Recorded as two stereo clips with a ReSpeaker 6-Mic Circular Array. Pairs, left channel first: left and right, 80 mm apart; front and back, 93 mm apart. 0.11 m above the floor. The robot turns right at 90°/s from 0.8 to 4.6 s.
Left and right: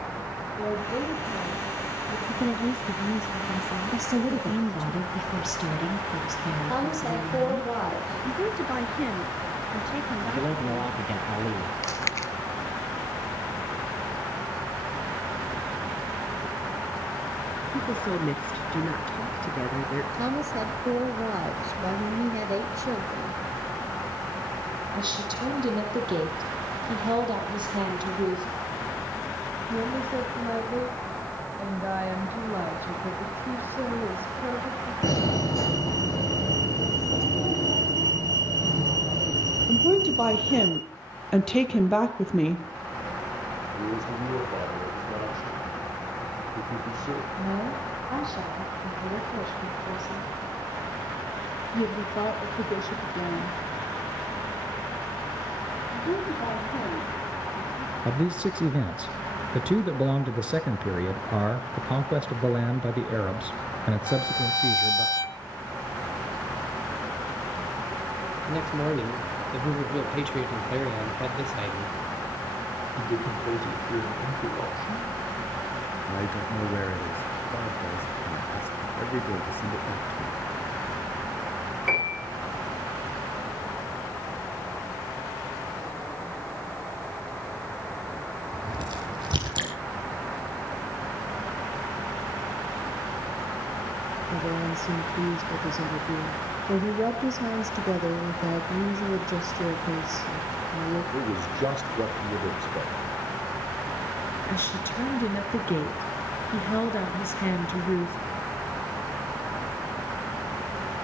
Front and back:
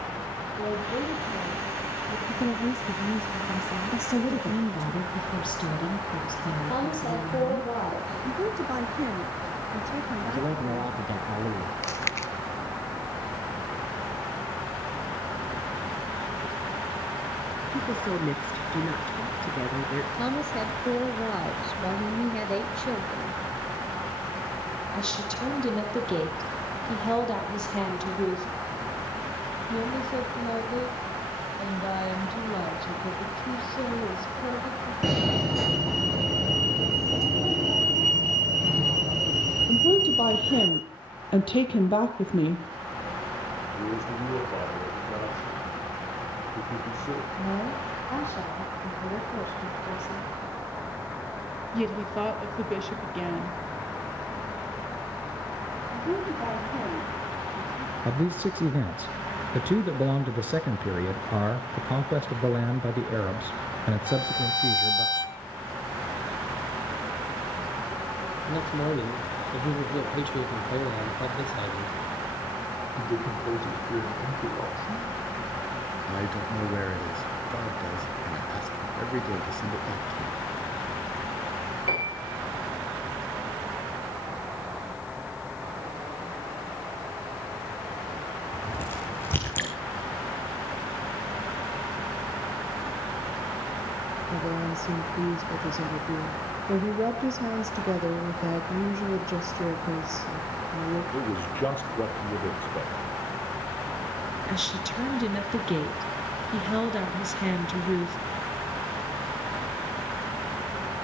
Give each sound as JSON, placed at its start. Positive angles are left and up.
{"t": 0.6, "sound": "a woman speaking", "azimuth_deg": 5, "distance_m": 4.5}
{"t": 2.3, "sound": "a woman speaking", "azimuth_deg": -20, "distance_m": 1.4}
{"t": 3.9, "sound": "a woman speaking", "azimuth_deg": -65, "distance_m": 3.0}
{"t": 6.7, "sound": "a woman speaking", "azimuth_deg": 0, "distance_m": 9.5}
{"t": 8.2, "sound": "a woman speaking", "azimuth_deg": -165, "distance_m": 1.3}
{"t": 10.3, "sound": "a man speaking", "azimuth_deg": -170, "distance_m": 2.5}
{"t": 11.8, "sound": "chewing", "azimuth_deg": 50, "distance_m": 0.6}
{"t": 17.7, "sound": "a woman speaking", "azimuth_deg": 50, "distance_m": 1.2}
{"t": 20.1, "sound": "a woman speaking", "azimuth_deg": -75, "distance_m": 1.5}
{"t": 24.9, "sound": "a woman speaking", "azimuth_deg": -80, "distance_m": 4.0}
{"t": 29.7, "sound": "a woman speaking", "azimuth_deg": -30, "distance_m": 3.5}
{"t": 35.0, "sound": "a fire alarm", "azimuth_deg": 95, "distance_m": 3.0}
{"t": 39.7, "sound": "a woman speaking", "azimuth_deg": 5, "distance_m": 2.5}
{"t": 43.8, "sound": "a man speaking", "azimuth_deg": -60, "distance_m": 5.5}
{"t": 47.4, "sound": "a woman speaking", "azimuth_deg": -60, "distance_m": 4.5}
{"t": 51.7, "sound": "a woman speaking", "azimuth_deg": 95, "distance_m": 3.0}
{"t": 55.9, "sound": "a woman speaking", "azimuth_deg": 95, "distance_m": 5.5}
{"t": 58.0, "sound": "a man speaking", "azimuth_deg": -140, "distance_m": 1.1}
{"t": 64.1, "sound": "a violin", "azimuth_deg": 45, "distance_m": 0.6}
{"t": 68.5, "sound": "a man speaking", "azimuth_deg": -10, "distance_m": 2.5}
{"t": 73.0, "sound": "a man speaking", "azimuth_deg": 50, "distance_m": 5.0}
{"t": 76.1, "sound": "a man speaking", "azimuth_deg": 75, "distance_m": 1.3}
{"t": 81.9, "sound": "a piano", "azimuth_deg": -5, "distance_m": 7.5}
{"t": 88.5, "sound": "a crack", "azimuth_deg": -65, "distance_m": 3.5}
{"t": 94.3, "sound": "a woman speaking", "azimuth_deg": -130, "distance_m": 2.5}
{"t": 101.1, "sound": "a man speaking", "azimuth_deg": -65, "distance_m": 2.0}
{"t": 104.5, "sound": "a woman speaking", "azimuth_deg": 100, "distance_m": 1.7}